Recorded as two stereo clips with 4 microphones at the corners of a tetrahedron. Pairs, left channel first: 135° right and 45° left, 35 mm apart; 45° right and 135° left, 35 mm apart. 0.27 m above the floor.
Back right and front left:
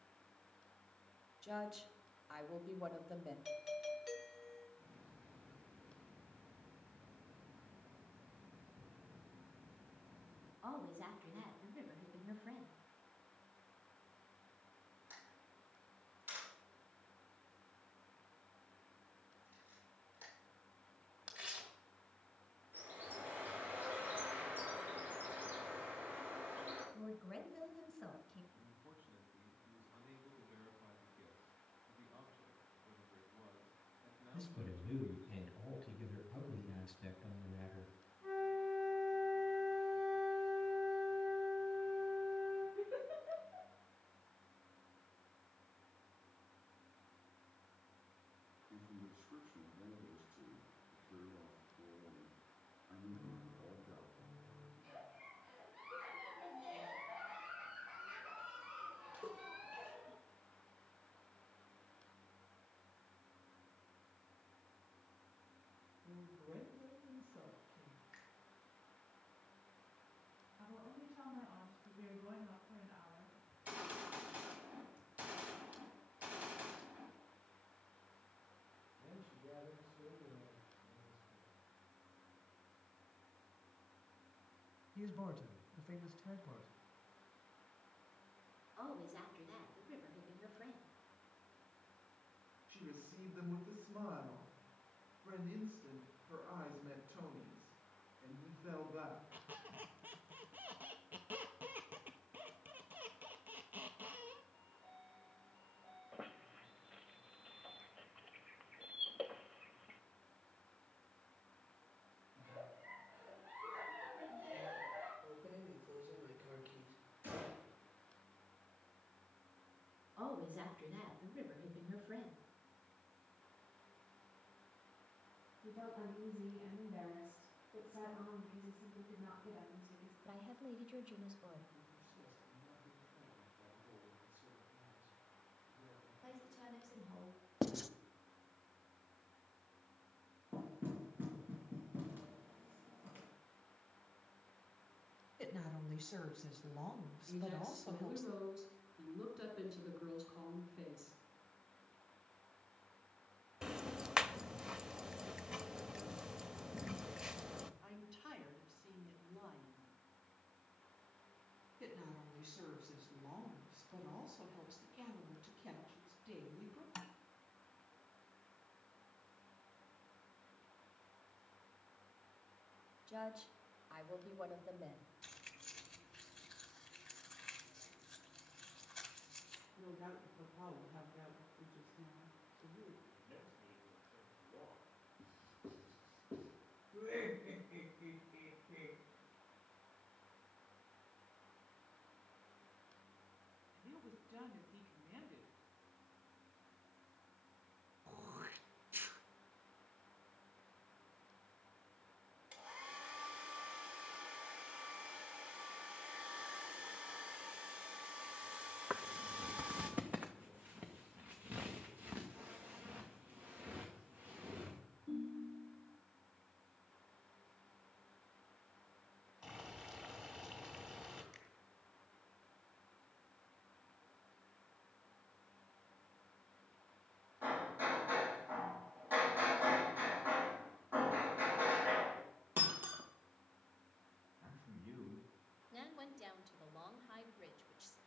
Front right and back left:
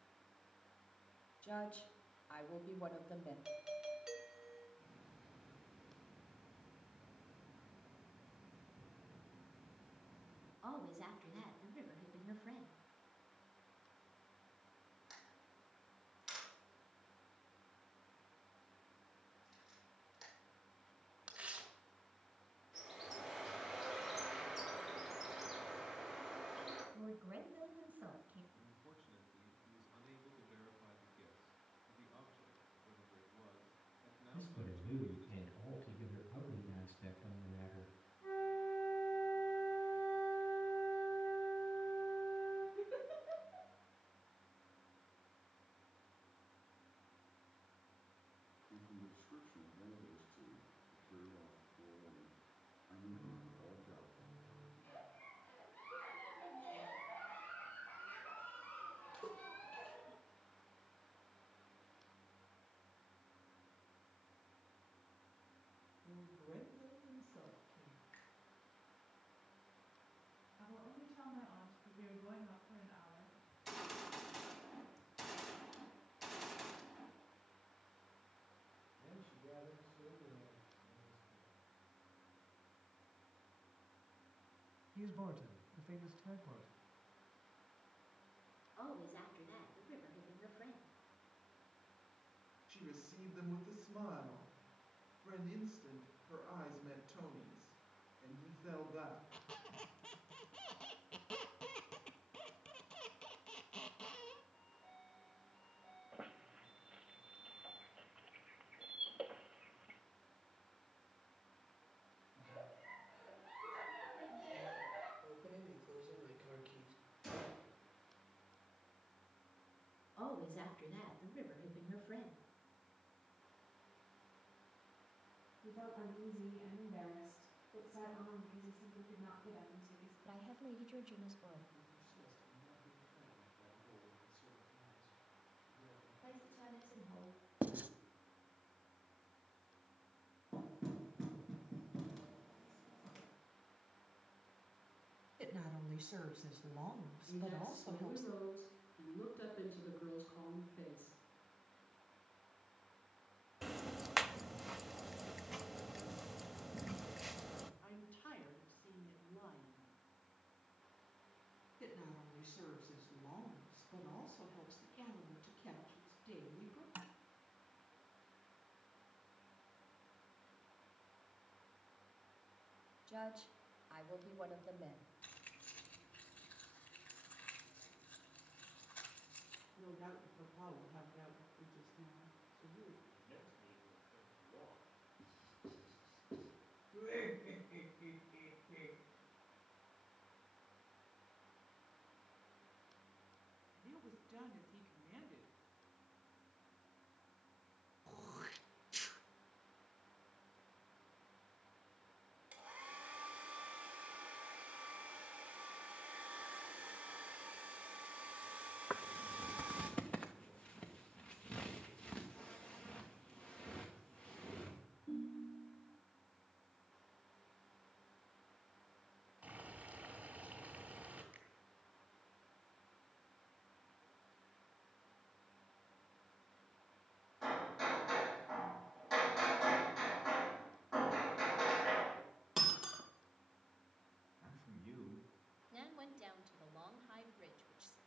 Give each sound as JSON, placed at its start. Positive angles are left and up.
{"t": 1.4, "sound": "a woman speaking", "azimuth_deg": -35, "distance_m": 1.2}
{"t": 3.5, "sound": "a doorbell", "azimuth_deg": 120, "distance_m": 1.6}
{"t": 4.8, "sound": "a hiss", "azimuth_deg": 60, "distance_m": 4.5}
{"t": 10.6, "sound": "a woman speaking", "azimuth_deg": 55, "distance_m": 2.5}
{"t": 15.1, "sound": "a camera shutter", "azimuth_deg": 50, "distance_m": 5.5}
{"t": 21.3, "sound": "tearing paper", "azimuth_deg": 95, "distance_m": 2.5}
{"t": 22.7, "sound": "a bird", "azimuth_deg": 45, "distance_m": 4.5}
{"t": 26.9, "sound": "a woman speaking", "azimuth_deg": 145, "distance_m": 2.0}
{"t": 28.5, "sound": "a man speaking", "azimuth_deg": 50, "distance_m": 2.5}
{"t": 34.3, "sound": "a man speaking", "azimuth_deg": -55, "distance_m": 2.5}
{"t": 38.2, "sound": "a flute", "azimuth_deg": -40, "distance_m": 4.0}
{"t": 42.8, "sound": "a giggle", "azimuth_deg": 25, "distance_m": 7.0}
{"t": 48.7, "sound": "a man speaking", "azimuth_deg": -10, "distance_m": 4.5}
{"t": 53.1, "sound": "a piano", "azimuth_deg": 40, "distance_m": 8.0}
{"t": 54.8, "sound": "a giggle", "azimuth_deg": -15, "distance_m": 4.0}
{"t": 59.1, "sound": "a splash", "azimuth_deg": 20, "distance_m": 6.5}
{"t": 66.0, "sound": "a woman speaking", "azimuth_deg": 25, "distance_m": 7.5}
{"t": 68.1, "sound": "a finger snap", "azimuth_deg": -20, "distance_m": 3.5}
{"t": 70.6, "sound": "a woman speaking", "azimuth_deg": 35, "distance_m": 3.5}
{"t": 73.5, "sound": "a gunshot", "azimuth_deg": 40, "distance_m": 2.0}
{"t": 79.0, "sound": "a man speaking", "azimuth_deg": 15, "distance_m": 5.5}
{"t": 85.0, "sound": "a man speaking", "azimuth_deg": 170, "distance_m": 1.3}
{"t": 88.8, "sound": "a woman speaking", "azimuth_deg": -25, "distance_m": 3.0}
{"t": 92.7, "sound": "a woman speaking", "azimuth_deg": 55, "distance_m": 3.5}
{"t": 99.3, "sound": "a squeak", "azimuth_deg": 20, "distance_m": 0.9}
{"t": 104.5, "sound": "a chime", "azimuth_deg": 20, "distance_m": 6.0}
{"t": 106.1, "sound": "a squeak", "azimuth_deg": 100, "distance_m": 0.6}
{"t": 112.4, "sound": "a giggle", "azimuth_deg": 45, "distance_m": 5.0}
{"t": 115.2, "sound": "keys jangling", "azimuth_deg": 70, "distance_m": 2.5}
{"t": 117.2, "sound": "a gunshot", "azimuth_deg": 35, "distance_m": 6.5}
{"t": 120.2, "sound": "a woman speaking", "azimuth_deg": 5, "distance_m": 3.5}
{"t": 125.6, "sound": "a woman speaking", "azimuth_deg": 25, "distance_m": 6.0}
{"t": 130.2, "sound": "a woman speaking", "azimuth_deg": 75, "distance_m": 1.1}
{"t": 131.7, "sound": "a man speaking", "azimuth_deg": 20, "distance_m": 7.5}
{"t": 136.2, "sound": "a woman speaking", "azimuth_deg": -35, "distance_m": 3.5}
{"t": 137.6, "sound": "writing", "azimuth_deg": 130, "distance_m": 0.5}
{"t": 140.5, "sound": "knocking", "azimuth_deg": 40, "distance_m": 3.0}
{"t": 145.4, "sound": "a woman speaking", "azimuth_deg": 165, "distance_m": 1.2}
{"t": 147.3, "sound": "a woman speaking", "azimuth_deg": -30, "distance_m": 2.5}
{"t": 153.6, "sound": "ticking", "azimuth_deg": 65, "distance_m": 0.6}
{"t": 157.8, "sound": "a woman speaking", "azimuth_deg": -25, "distance_m": 2.5}
{"t": 161.8, "sound": "a woman speaking", "azimuth_deg": -5, "distance_m": 2.5}
{"t": 166.9, "sound": "tapping", "azimuth_deg": 160, "distance_m": 1.0}
{"t": 173.1, "sound": "a woman speaking", "azimuth_deg": 90, "distance_m": 1.0}
{"t": 175.2, "sound": "keys jangling", "azimuth_deg": -60, "distance_m": 1.2}
{"t": 179.8, "sound": "a woman speaking", "azimuth_deg": 40, "distance_m": 8.0}
{"t": 183.1, "sound": "a man speaking", "azimuth_deg": 5, "distance_m": 5.5}
{"t": 185.2, "sound": "writing", "azimuth_deg": 25, "distance_m": 8.0}
{"t": 186.9, "sound": "laughter", "azimuth_deg": 15, "distance_m": 5.0}
{"t": 193.7, "sound": "a woman speaking", "azimuth_deg": 65, "distance_m": 2.5}
{"t": 198.1, "sound": "throat clearing", "azimuth_deg": 45, "distance_m": 0.5}
{"t": 202.5, "sound": "a hair dryer", "azimuth_deg": 95, "distance_m": 1.7}
{"t": 208.9, "sound": "footsteps", "azimuth_deg": -20, "distance_m": 0.5}
{"t": 215.1, "sound": "a ringtone", "azimuth_deg": -10, "distance_m": 3.0}
{"t": 219.4, "sound": "boiling", "azimuth_deg": 110, "distance_m": 2.0}
{"t": 221.3, "sound": "a finger snap", "azimuth_deg": 130, "distance_m": 2.0}
{"t": 227.4, "sound": "hammering", "azimuth_deg": 35, "distance_m": 8.0}
{"t": 232.6, "sound": "breaking glass", "azimuth_deg": 50, "distance_m": 2.5}
{"t": 234.4, "sound": "a man speaking", "azimuth_deg": 45, "distance_m": 2.5}
{"t": 235.7, "sound": "a woman speaking", "azimuth_deg": 125, "distance_m": 1.0}